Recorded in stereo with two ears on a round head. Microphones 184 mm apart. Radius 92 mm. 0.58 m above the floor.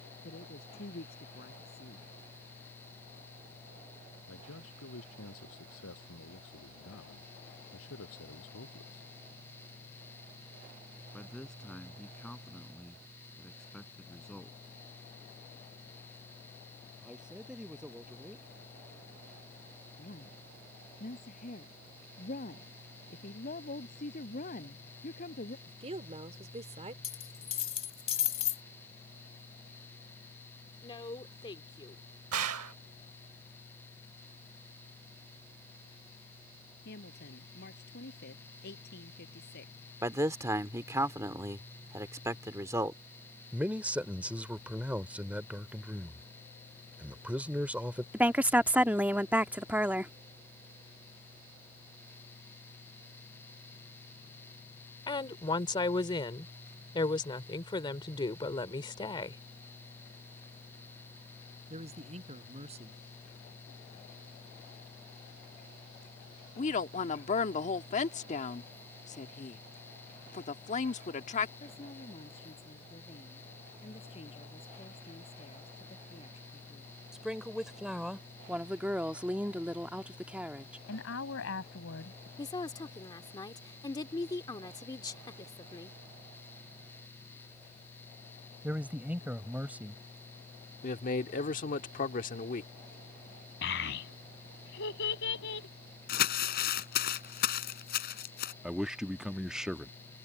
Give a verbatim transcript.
but it was two weeks before I could see. I judged Billy's chance of success from the looks of his gun. I should have said it was hopeless. By this time, he confidently had expected result. I said that he was a welterweight. Run. No, Sahara. Run. If you love old Caesar, run. Here comes a... Field mouse was beside... No, thank you. Hamilton, March twenty-fifth, eighteen fifty-six. By this time, he confidently had expected result. Many sentences were pronounced in that darkened room, and the prisoners often... The banker stopped suddenly and went back to the parlor. And once I was in, there was nothing for them to do but let me stay. There was the anchor of mercy. We don't want to burn the whole fence down, said he, for the flames would attract... Personal remonstrances were vain, and the stranger was forced downstairs to the theatrical booth. Sprinkle with flour. One of the girls leaned a little out of the carriage. An hour afterward... We saw us talking last night, and did me the honor to be jealous of me. There is the anchor of mercy. We have made ever so much progress in a week. I wish to become your servant.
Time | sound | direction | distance
0.2 | a woman speaking | 50° left (ahead or behind) | ?
4.3 | a man speaking | 75° left (ahead or behind) | ?
11.1 | a man speaking | 5° left (ahead or behind) | ?
17.0 | a man speaking | 5° right (ahead or behind) | ?
20.0 | a woman speaking | 40° left (ahead or behind) | ?
25.7 | a woman speaking | 30° right (ahead or behind) | ?
27.0 | a dropped coin | 30° left (ahead or behind) | ?
30.8 | a woman speaking | 25° left (ahead or behind) | ?
32.3 | a gunshot | 80° right | ?
36.9 | a woman speaking | 50° left (ahead or behind) | ?
40.0 | a man speaking | 15° right (ahead or behind) | ?
43.5 | a man speaking | 5° right (ahead or behind) | ?
48.1 | a woman speaking | 5° right (ahead or behind) | ?
55.1 | a woman speaking | 25° left (ahead or behind) | ?
61.7 | a man speaking | 30° right (ahead or behind) | ?
66.6 | a woman speaking | 35° left (ahead or behind) | ?
71.6 | a woman speaking | 30° left (ahead or behind) | ?
77.1 | a woman speaking | 5° right (ahead or behind) | ?
78.5 | a woman speaking | 5° right (ahead or behind) | ?
80.9 | a woman speaking | 70° left (ahead or behind) | ?
82.4 | a woman speaking | 20° left (ahead or behind) | ?
88.6 | a man speaking | 10° right (ahead or behind) | ?
90.8 | a man speaking | 40° left (ahead or behind) | ?
93.6 | a child speaking | 60° left (ahead or behind) | ?
96.1 | crumpling | 50° left (ahead or behind) | ?
98.6 | a man speaking | 5° right (ahead or behind) | ?